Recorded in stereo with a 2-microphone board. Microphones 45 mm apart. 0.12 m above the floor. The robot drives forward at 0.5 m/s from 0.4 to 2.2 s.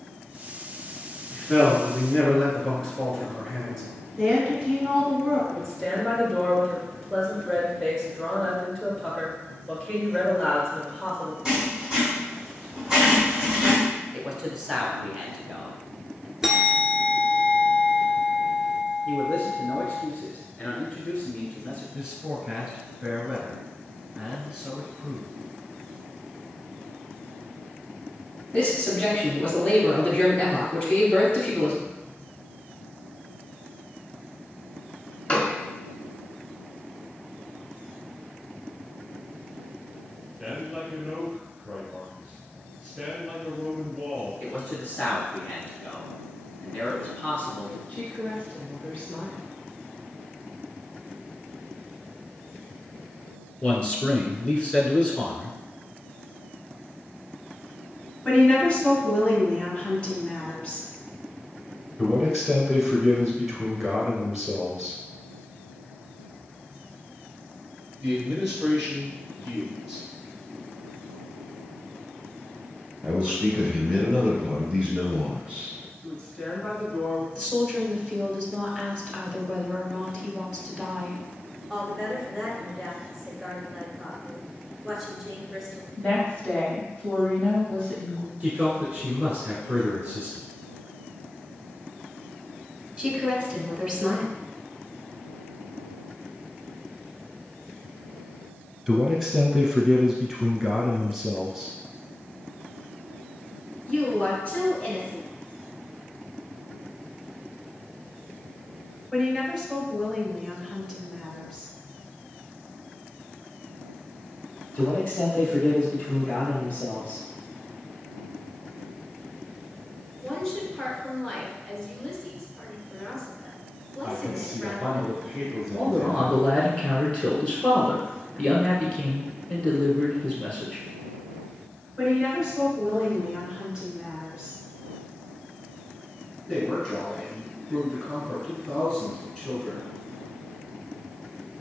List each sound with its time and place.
1.3 s a man speaking: 5° left (ahead or behind), 1.1 m
4.2 s a woman speaking: 25° right (ahead or behind), 1.9 m
5.5 s a woman speaking: centre (ahead or behind), 1.6 m
11.4 s writing: 20° right (ahead or behind), 1.8 m
14.1 s a man speaking: 10° right (ahead or behind), 1.1 m
16.4 s a bell: 10° right (ahead or behind), 0.8 m
19.1 s a man speaking: 20° left (ahead or behind), 1.3 m
21.9 s a man speaking: 20° right (ahead or behind), 1.2 m
28.5 s a man speaking: 25° left (ahead or behind), 1.8 m
35.3 s a gunshot: 20° left (ahead or behind), 0.6 m
40.4 s a man speaking: centre (ahead or behind), 1.1 m
44.4 s a man speaking: 25° left (ahead or behind), 2.0 m
47.9 s a woman speaking: 30° left (ahead or behind), 1.8 m
53.6 s a man speaking: 20° left (ahead or behind), 1.2 m
58.2 s a woman speaking: 20° left (ahead or behind), 1.3 m
62.0 s a man speaking: 10° right (ahead or behind), 1.5 m
68.0 s a man speaking: 5° right (ahead or behind), 1.8 m
73.0 s a man speaking: 25° right (ahead or behind), 1.7 m
76.0 s a woman speaking: 15° left (ahead or behind), 1.1 m
77.3 s a woman speaking: 10° right (ahead or behind), 1.1 m
81.7 s a woman speaking: centre (ahead or behind), 1.4 m
86.0 s a woman speaking: 20° left (ahead or behind), 1.6 m
88.4 s a man speaking: 35° right (ahead or behind), 1.3 m
93.0 s a woman speaking: 20° right (ahead or behind), 1.1 m
98.9 s a man speaking: 5° right (ahead or behind), 1.1 m
103.9 s a woman speaking: 20° left (ahead or behind), 1.1 m
109.1 s a woman speaking: 5° right (ahead or behind), 1.4 m
114.7 s a man speaking: 15° left (ahead or behind), 1.7 m
120.2 s a woman speaking: 10° left (ahead or behind), 1.3 m
124.0 s a man speaking: centre (ahead or behind), 1.2 m
125.7 s a man speaking: 25° left (ahead or behind), 1.5 m
132.0 s a woman speaking: 20° right (ahead or behind), 1.2 m
136.5 s a man speaking: 15° left (ahead or behind), 1.5 m